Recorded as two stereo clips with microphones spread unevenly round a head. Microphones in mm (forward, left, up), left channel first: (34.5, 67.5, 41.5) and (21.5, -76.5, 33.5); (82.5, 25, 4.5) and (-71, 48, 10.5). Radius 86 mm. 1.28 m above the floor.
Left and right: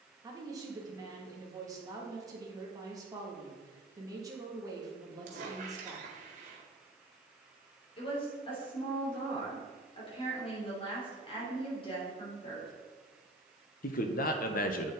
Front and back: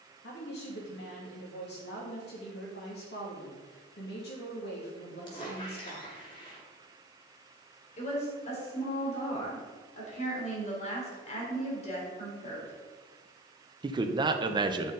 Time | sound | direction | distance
0.2 | a woman speaking | 30° right | 2.5 m
5.3 | a squeak | 70° right | 1.7 m
8.0 | a woman speaking | 35° left | 3.5 m
13.8 | a man speaking | 110° left | 0.9 m